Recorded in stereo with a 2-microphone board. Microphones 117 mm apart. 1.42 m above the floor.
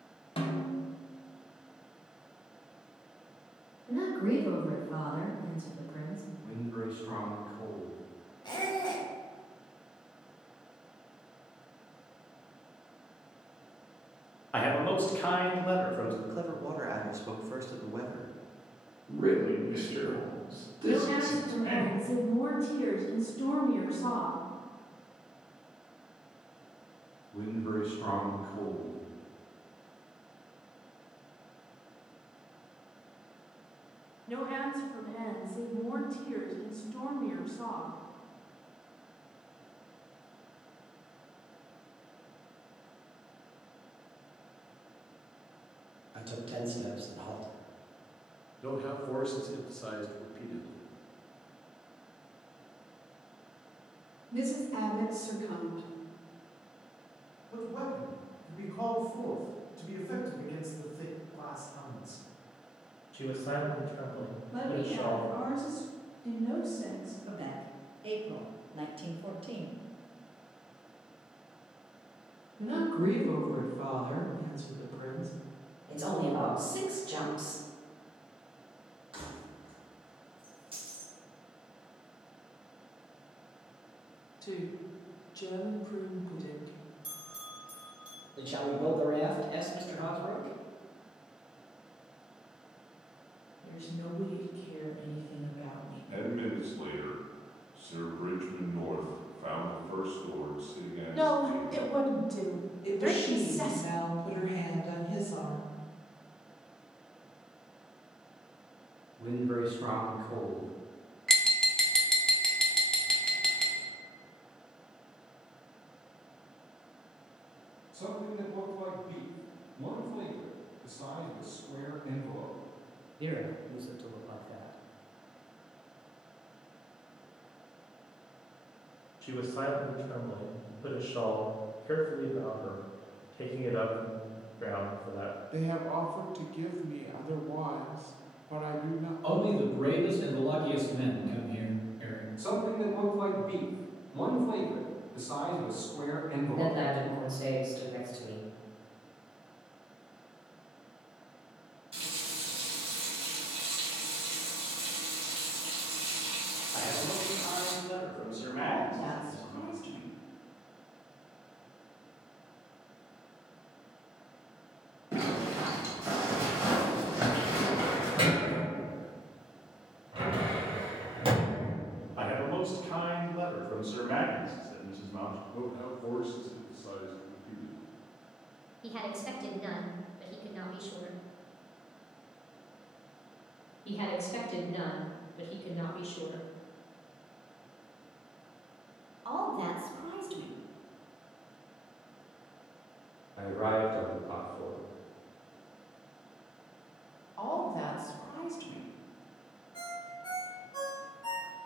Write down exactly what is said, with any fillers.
Do not grieve over it, Father, answered the prince. Wind grows strong and cold. I have a most kind letter from the clever water adder spoke first of the weather. Really, Mister Holmes, this Your is demands in more tears and stormier sob. Wind very strong and cold. No answer from end, save more tears and stormier sob. I took ten steps and halted. Note how force is emphasized repeatedly. Missus Abbott succumbed. What weapon could be called forth to be effective against the thick glass helmets? She was silently trembling. Let me add, ours is in no sense Quebec, April nineteen fourteen. Do not grieve over it, Father, answered the prince. It's only about six jumps. Two, German prune pudding. Then shall we build the raft? asked Mister Hosbrook. There's nobody to care anything about me. Ten minutes later, Sir Bridgman North found the First Lord sitting at no, his table. No, it wouldn't do. It was she who now put her hand on his arm. Wind very strong and cold. Something that looked like beef, one flavor, the size of a square envelope. Here, use it to look like that. She was silently trembling, put a shawl carefully about her, taking it up from the ground for that. They have offered to give me other wives, but I do not. Only the bravest and the luckiest men come here, Eric. Something that looked like beef, one flavor, the size of a square envelope. Then that de Courcey stood next to me. I have a most kind letter from Sir Matt. That surprised me. I have a most kind letter from Sir Magnus, said Missus Mount. Note how force is emphasized repeatedly. He had expected none, but he could not be sure. He had expected none, but he could not be sure. All that surprised me. I arrived on the platform. All that surprised me.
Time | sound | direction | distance
0.4 | a snare drum | 55° left (ahead or behind) | 0.5 m
3.9 | a woman speaking | 15° right (ahead or behind) | 1.2 m
6.4 | a man speaking | 10° right (ahead or behind) | 1.4 m
8.4 | a squeak | 40° left (ahead or behind) | 0.6 m
14.5 | a man speaking | 15° left (ahead or behind) | 0.7 m
16.2 | a man speaking | 25° right (ahead or behind) | 0.5 m
19.1 | a man speaking | 50° right (ahead or behind) | 1.2 m
20.9 | a woman speaking | 65° left (ahead or behind) | 0.7 m
27.3 | a man speaking | 45° left (ahead or behind) | 0.7 m
34.3 | a woman speaking | 5° left (ahead or behind) | 0.5 m
46.1 | a man speaking | 55° right (ahead or behind) | 0.7 m
48.6 | a man speaking | 5° left (ahead or behind) | 0.7 m
54.3 | a woman speaking | 85° right | 1.7 m
57.5 | a man speaking | 30° left (ahead or behind) | 1.5 m
63.1 | a man speaking | 70° left (ahead or behind) | 1.0 m
64.5 | a woman speaking | 5° right (ahead or behind) | 1.6 m
67.2 | a woman speaking | 55° right (ahead or behind) | 0.7 m
72.6 | a woman speaking | 80° right | 1.0 m
75.9 | a woman speaking | 40° right (ahead or behind) | 1.7 m
79.1 | keys jangling | 55° right (ahead or behind) | 1.0 m
84.4 | a woman speaking | 35° left (ahead or behind) | 0.5 m
87.0 | a bell | 40° left (ahead or behind) | 1.4 m
88.4 | a man speaking | 45° right (ahead or behind) | 1.0 m
93.6 | a woman speaking | 80° left | 0.9 m
96.1 | a man speaking | 85° right | 1.1 m
101.1 | a woman speaking | centre (ahead or behind) | 0.8 m
102.8 | a woman speaking | 60° left (ahead or behind) | 0.7 m
109.2 | a man speaking | 40° right (ahead or behind) | 0.6 m
111.3 | tapping | 5° left (ahead or behind) | 0.5 m
117.9 | a man speaking | 70° right (ahead or behind) | 2.0 m
123.2 | a man speaking | 50° right (ahead or behind) | 0.5 m
129.2 | a man speaking | 35° left (ahead or behind) | 0.5 m
135.5 | a woman speaking | 85° right | 0.5 m
139.2 | a man speaking | 70° right (ahead or behind) | 1.9 m
142.4 | a man speaking | 30° right (ahead or behind) | 2.0 m
146.5 | a man speaking | 40° right (ahead or behind) | 1.2 m
151.9 | a running tap | 60° right (ahead or behind) | 1.0 m
156.7 | a man speaking | 50° left (ahead or behind) | 1.1 m
158.6 | a woman speaking | 60° left (ahead or behind) | 1.1 m
165.1 | a zipper | 25° right (ahead or behind) | 1.3 m
167.2 | a cupboard door | 50° right (ahead or behind) | 1.0 m
172.2 | a man speaking | 55° right (ahead or behind) | 1.1 m
175.5 | a man speaking | 45° left (ahead or behind) | 0.5 m
178.8 | a woman speaking | 5° right (ahead or behind) | 0.8 m
183.8 | a woman speaking | 75° left (ahead or behind) | 0.7 m
189.2 | a woman speaking | 60° right (ahead or behind) | 0.6 m
193.4 | a man speaking | 65° right (ahead or behind) | 1.9 m
197.4 | a woman speaking | 30° left (ahead or behind) | 0.7 m
199.7 | a ringtone | 40° left (ahead or behind) | 0.9 m